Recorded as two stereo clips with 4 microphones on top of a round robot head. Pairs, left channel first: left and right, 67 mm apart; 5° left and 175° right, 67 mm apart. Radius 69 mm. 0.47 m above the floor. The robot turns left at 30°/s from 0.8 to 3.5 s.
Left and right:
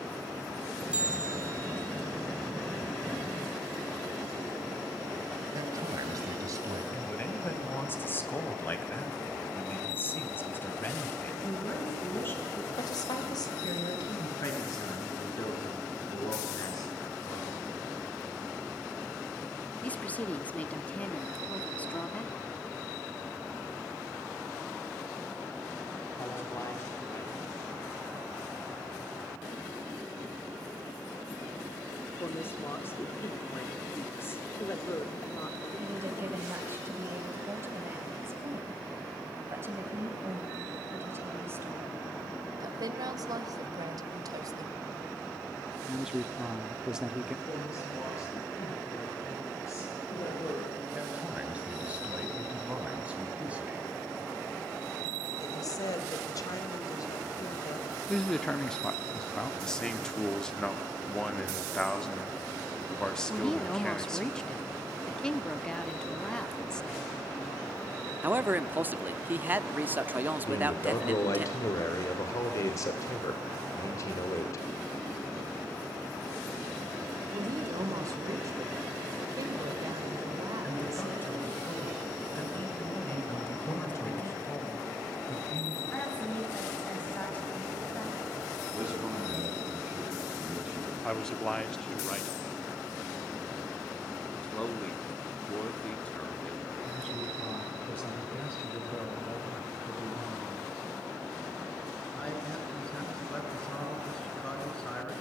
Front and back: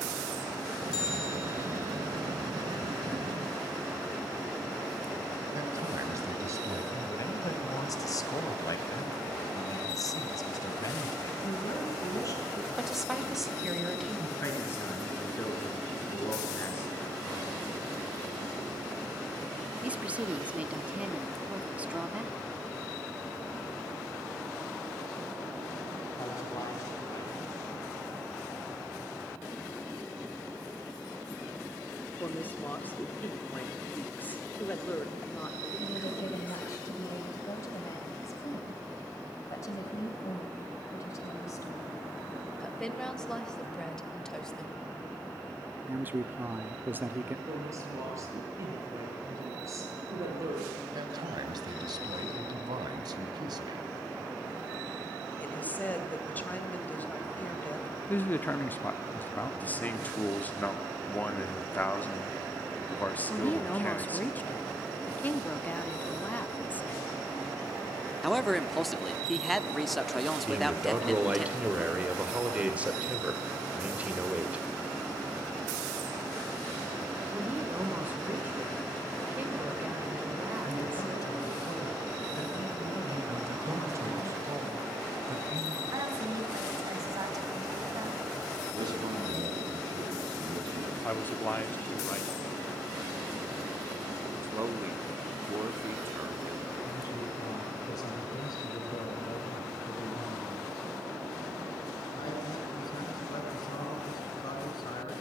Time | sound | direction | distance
0.9 | a bell | 20° right | 3.5 m
5.5 | a man speaking | 130° right | 3.5 m
6.9 | a man speaking | 30° left | 2.5 m
11.4 | a woman speaking | 35° left | 7 m
12.8 | a woman speaking | 95° left | 3 m
14.4 | a man speaking | 55° left | 7 m
19.8 | a woman speaking | 135° left | 1.1 m
26.2 | a man speaking | 40° left | 4 m
32.2 | a woman speaking | 55° left | 1.5 m
35.8 | a woman speaking | 40° right | 3 m
42.6 | a woman speaking | 80° right | 2 m
45.9 | a man speaking | 160° right | 0.9 m
47.5 | a woman speaking | 140° left | 9 m
50.9 | a man speaking | 165° right | 3 m
55.4 | a woman speaking | 65° left | 3 m
58.1 | a man speaking | 20° left | 0.8 m
59.6 | a man speaking | 20° left | 1.4 m
63.3 | a woman speaking | 25° left | 1.1 m
68.2 | a man speaking | 85° right | 0.9 m
70.5 | a man speaking | 115° left | 2.5 m
77.3 | a woman speaking | 115° right | 2.5 m
80.6 | a man speaking | 30° left | 8 m
83.3 | a man speaking | 140° left | 2.5 m
85.9 | a woman speaking | 155° left | 4.5 m
88.7 | a man speaking | 165° right | 6 m
91.0 | a man speaking | 15° left | 0.8 m
94.4 | a man speaking | 155° left | 0.9 m
96.8 | a man speaking | 20° left | 3 m
102.1 | a man speaking | 15° left | 6 m